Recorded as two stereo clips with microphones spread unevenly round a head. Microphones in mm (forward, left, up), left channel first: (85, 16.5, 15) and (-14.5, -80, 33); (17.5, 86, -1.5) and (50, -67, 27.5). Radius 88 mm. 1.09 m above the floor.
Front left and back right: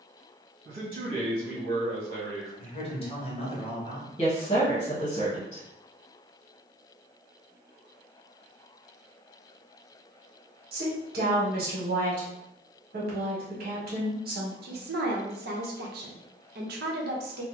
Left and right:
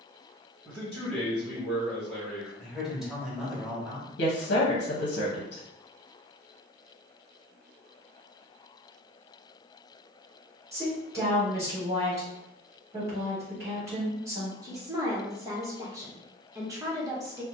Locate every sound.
0.7 s a man speaking: 165° right, 1.5 m
2.6 s a man speaking: 15° left, 1.2 m
4.2 s a woman speaking: 105° left, 0.8 m
10.7 s a woman speaking: 155° right, 1.4 m
14.6 s a woman speaking: 155° right, 0.8 m